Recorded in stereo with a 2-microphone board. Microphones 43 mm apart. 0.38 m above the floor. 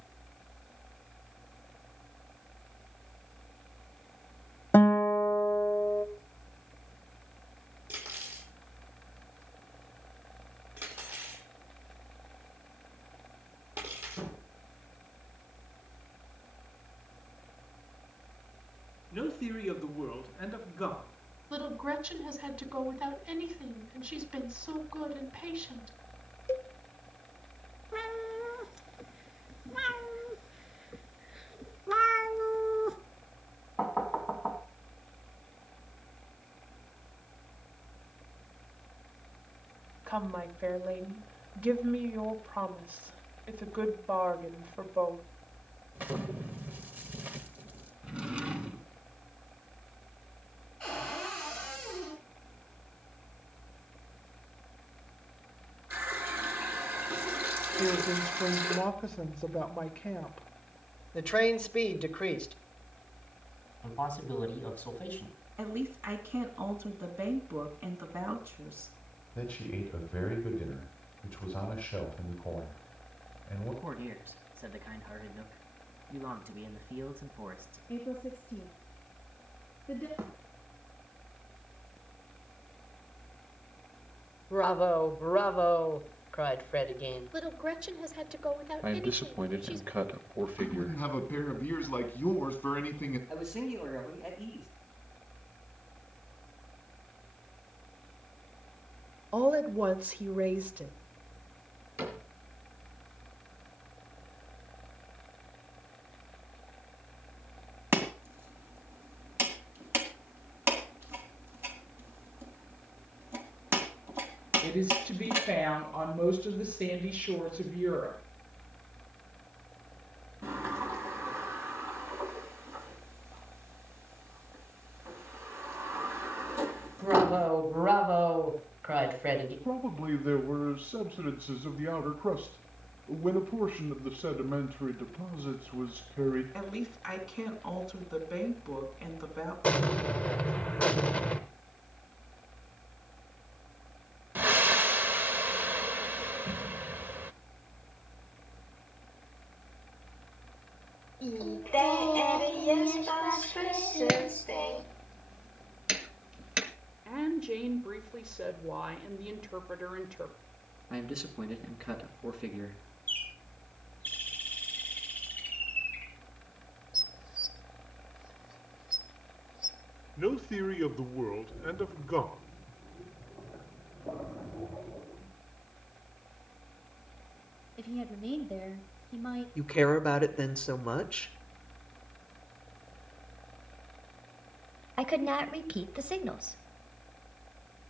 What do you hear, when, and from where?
4.7 s a guitar: 50° left (ahead or behind), 0.7 m
7.9 s cutlery clinking: 60° right (ahead or behind), 9 m
14.2 s a thud: 40° right (ahead or behind), 5 m
19.1 s a man speaking: 10° left (ahead or behind), 4 m
21.5 s a woman speaking: 35° right (ahead or behind), 3.5 m
26.5 s a cowbell: 85° left, 0.5 m
27.9 s a cat meowing: 15° right (ahead or behind), 0.8 m
33.8 s knocking: centre (ahead or behind), 2.5 m
40.1 s a woman speaking: 40° right (ahead or behind), 1.7 m
46.0 s an explosion: 45° right (ahead or behind), 1.5 m
48.0 s a drawer: 25° right (ahead or behind), 1.6 m
50.8 s a cupboard door: 15° left (ahead or behind), 9.5 m
55.9 s a running tap: 55° right (ahead or behind), 3.5 m
57.8 s a woman speaking: 20° left (ahead or behind), 1.1 m
61.1 s a man speaking: 25° left (ahead or behind), 1.6 m
63.8 s a man speaking: 35° left (ahead or behind), 3 m
65.6 s a woman speaking: 75° right (ahead or behind), 3 m
69.3 s a man speaking: 30° left (ahead or behind), 3 m
73.8 s a man speaking: 65° right (ahead or behind), 2 m
77.9 s a woman speaking: 45° left (ahead or behind), 4 m
80.2 s a thud: 80° right, 5.5 m
84.5 s a woman speaking: 40° left (ahead or behind), 1.3 m
87.3 s a woman speaking: 20° right (ahead or behind), 1.3 m
88.8 s a man speaking: 50° right (ahead or behind), 1.4 m
90.6 s a man speaking: 40° left (ahead or behind), 3 m
93.3 s a man speaking: 10° right (ahead or behind), 9.5 m
99.3 s a woman speaking: 40° right (ahead or behind), 1.2 m
102.0 s a cupboard door: 65° right (ahead or behind), 8.5 m
107.9 s chopping: 70° right (ahead or behind), 3 m
114.6 s a woman speaking: 30° right (ahead or behind), 6 m
120.4 s a sliding door: 85° right, 10 m
127.0 s a woman speaking: 50° right (ahead or behind), 6.5 m
129.7 s a man speaking: 55° right (ahead or behind), 1.6 m
136.5 s a woman speaking: 10° right (ahead or behind), 4 m
139.6 s an explosion: 35° left (ahead or behind), 1.1 m
144.3 s breathing: 50° right (ahead or behind), 0.5 m
151.2 s singing: 45° left (ahead or behind), 1.1 m
154.1 s chopping: 25° right (ahead or behind), 1.5 m
157.1 s a woman speaking: 20° right (ahead or behind), 1.2 m
160.9 s a man speaking: 15° right (ahead or behind), 3.5 m
163.1 s a bird: 40° left (ahead or behind), 4 m
166.9 s dishes clattering: 20° right (ahead or behind), 1.0 m
170.2 s a man speaking: centre (ahead or behind), 0.8 m
171.5 s a splash: 5° left (ahead or behind), 6.5 m
177.8 s a woman speaking: centre (ahead or behind), 1.8 m
179.6 s a woman speaking: 30° left (ahead or behind), 0.9 m
185.0 s a woman speaking: 30° right (ahead or behind), 1.3 m